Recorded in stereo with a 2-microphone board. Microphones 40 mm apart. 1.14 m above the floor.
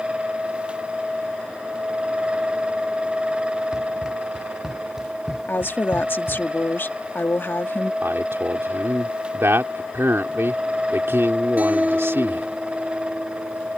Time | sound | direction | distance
3.7 | running footsteps | 15° right (ahead or behind) | ?
5.5 | a woman speaking | 55° left (ahead or behind) | ?
8.0 | a man speaking | 85° right | ?
11.6 | a guitar | 45° right (ahead or behind) | ?